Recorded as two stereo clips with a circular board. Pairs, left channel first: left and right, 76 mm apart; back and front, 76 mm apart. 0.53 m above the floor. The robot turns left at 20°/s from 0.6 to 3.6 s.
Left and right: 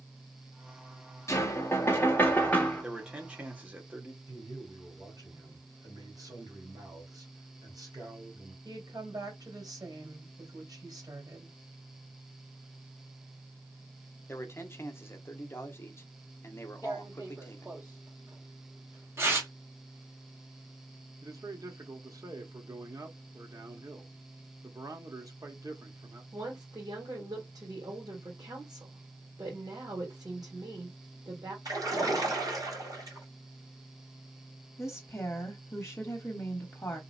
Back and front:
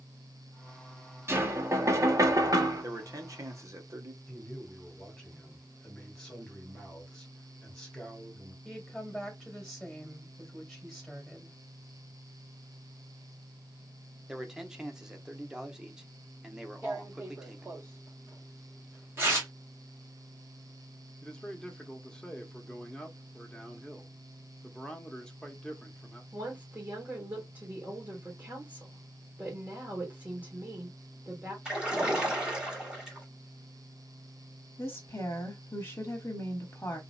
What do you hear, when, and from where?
1.3 s knocking: 50° left, 1.0 m; by 2.8 s 20° left, 1.0 m
2.8 s a man speaking: 10° right, 1.2 m; by 4.2 s 25° right, 1.2 m
4.3 s a man speaking: 95° right, 2 m
8.7 s a woman speaking: 90° right, 2 m
14.3 s a man speaking: 80° left, 0.8 m
16.8 s tearing paper: 45° right, 1.7 m
21.2 s a man speaking: 105° right, 1.1 m
26.3 s a woman speaking: 65° right, 1.6 m
31.6 s a splash: 75° right, 2 m
34.8 s a woman speaking: 135° left, 0.9 m